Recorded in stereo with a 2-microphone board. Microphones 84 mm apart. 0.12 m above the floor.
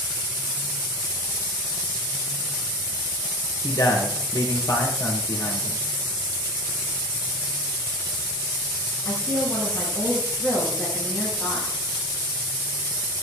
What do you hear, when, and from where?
3.6 s a man speaking: 55° left (ahead or behind), 2.5 m
9.1 s a woman speaking: 25° left (ahead or behind), 5 m